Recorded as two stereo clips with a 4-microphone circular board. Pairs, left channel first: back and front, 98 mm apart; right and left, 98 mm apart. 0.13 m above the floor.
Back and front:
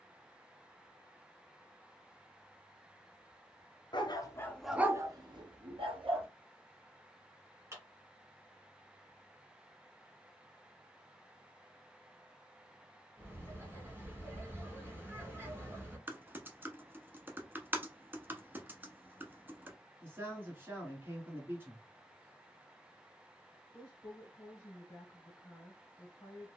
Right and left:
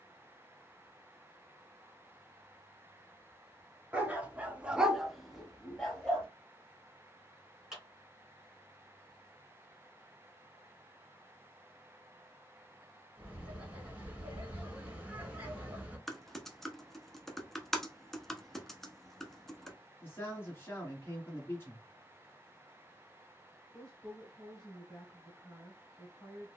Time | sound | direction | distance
3.9 | a dog barking | 165° left | 0.8 m
7.7 | a clap | 10° left | 1.5 m
13.2 | laughter | 35° left | 1.5 m
16.1 | typing on a keyboard | 10° right | 0.6 m
20.0 | a man speaking | 45° right | 1.4 m
23.7 | a woman speaking | 175° right | 1.4 m